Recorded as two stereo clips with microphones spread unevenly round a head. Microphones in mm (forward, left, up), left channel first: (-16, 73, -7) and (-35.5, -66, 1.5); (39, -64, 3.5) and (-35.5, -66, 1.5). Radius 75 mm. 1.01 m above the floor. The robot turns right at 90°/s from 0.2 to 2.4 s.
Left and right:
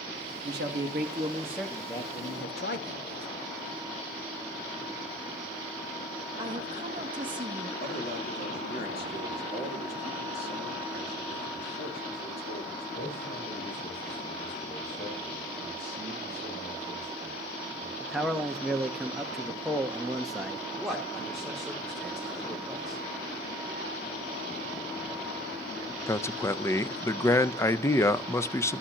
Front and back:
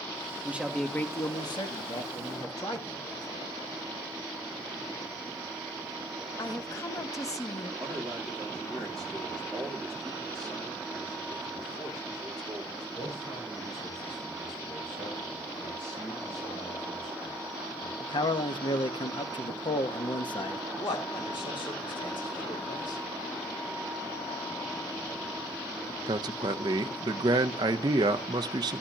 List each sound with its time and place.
0.5 s a man speaking: 115° right, 1.5 m; by 3.8 s 60° left, 1.5 m
6.4 s a woman speaking: 40° right, 1.3 m
7.8 s a man speaking: 90° left, 3 m
12.9 s a man speaking: 55° left, 4.5 m
18.0 s a man speaking: 10° right, 1.0 m
20.8 s a man speaking: 10° right, 2.5 m
26.1 s a man speaking: 150° left, 0.5 m